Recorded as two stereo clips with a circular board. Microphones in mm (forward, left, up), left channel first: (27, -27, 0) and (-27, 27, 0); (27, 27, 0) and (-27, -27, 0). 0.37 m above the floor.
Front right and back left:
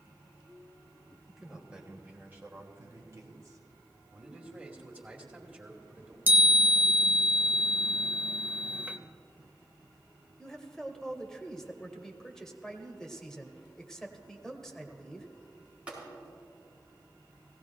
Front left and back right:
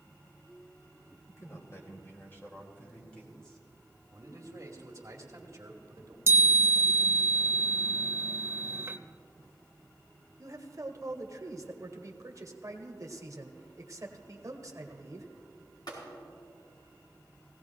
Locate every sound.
1.3 s a man speaking: 50° left, 1.9 m; by 3.6 s 125° left, 1.9 m
4.1 s a man speaking: 160° right, 2.0 m
6.3 s a chime: 170° right, 0.8 m
10.4 s a man speaking: 125° right, 1.1 m
15.9 s tapping: 60° left, 4.5 m